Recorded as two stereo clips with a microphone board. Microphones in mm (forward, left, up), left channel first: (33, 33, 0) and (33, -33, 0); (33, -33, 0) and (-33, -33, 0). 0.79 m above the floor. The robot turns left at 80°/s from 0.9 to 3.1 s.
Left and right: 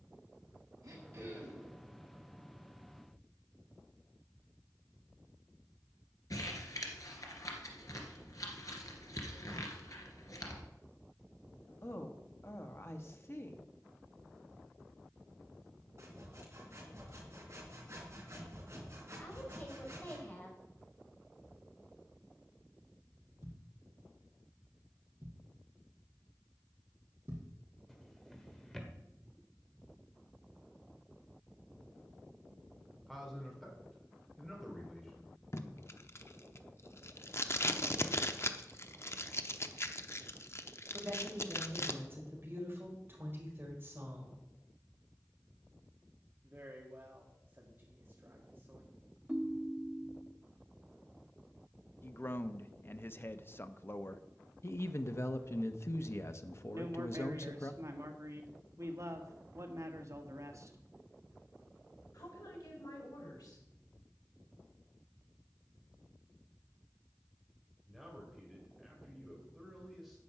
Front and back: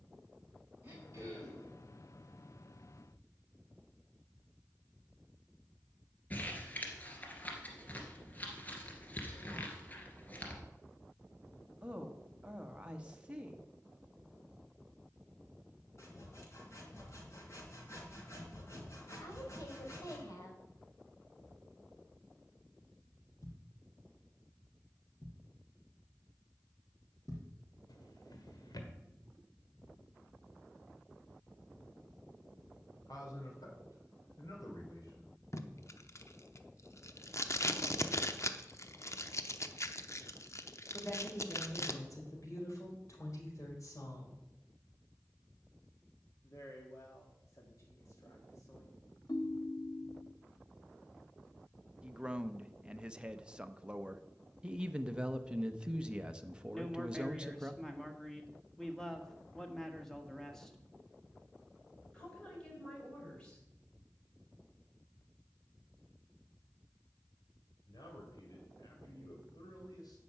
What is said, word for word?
Oh, oh, I see. I will take what they have. Cause and effect. Another relation. Rebecca the Angels is a beautiful twenty-third Psalm. Very well, said the genius, drawing his sword. He groaned, and his head sunk lower. He even developed an enthusiasm for no it to his barriers, own surprise. My Marguerite. We love. What matters all the rest? How can I give my orders? Now repeat it after you have thoroughly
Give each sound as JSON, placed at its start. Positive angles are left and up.
{"t": 0.8, "sound": "throat clearing", "azimuth_deg": -115, "distance_m": 6.0}
{"t": 6.3, "sound": "crumpling", "azimuth_deg": 60, "distance_m": 2.0}
{"t": 11.8, "sound": "a woman speaking", "azimuth_deg": 115, "distance_m": 1.3}
{"t": 16.0, "sound": "sawing", "azimuth_deg": -45, "distance_m": 4.0}
{"t": 19.2, "sound": "a woman speaking", "azimuth_deg": 30, "distance_m": 3.5}
{"t": 23.4, "sound": "a thud", "azimuth_deg": -40, "distance_m": 5.0}
{"t": 27.9, "sound": "a drawer", "azimuth_deg": 5, "distance_m": 1.5}
{"t": 33.1, "sound": "a man speaking", "azimuth_deg": 5, "distance_m": 3.5}
{"t": 35.5, "sound": "tape being pulled", "azimuth_deg": 40, "distance_m": 0.7}
{"t": 40.9, "sound": "a woman speaking", "azimuth_deg": -35, "distance_m": 4.0}
{"t": 46.4, "sound": "a man speaking", "azimuth_deg": -35, "distance_m": 1.6}
{"t": 49.3, "sound": "a ringtone", "azimuth_deg": -20, "distance_m": 0.7}
{"t": 52.0, "sound": "a man speaking", "azimuth_deg": 115, "distance_m": 0.6}
{"t": 54.6, "sound": "a man speaking", "azimuth_deg": 110, "distance_m": 0.8}
{"t": 56.7, "sound": "a man speaking", "azimuth_deg": -80, "distance_m": 1.5}
{"t": 62.1, "sound": "a woman speaking", "azimuth_deg": 75, "distance_m": 5.0}
{"t": 67.9, "sound": "a man speaking", "azimuth_deg": 0, "distance_m": 3.0}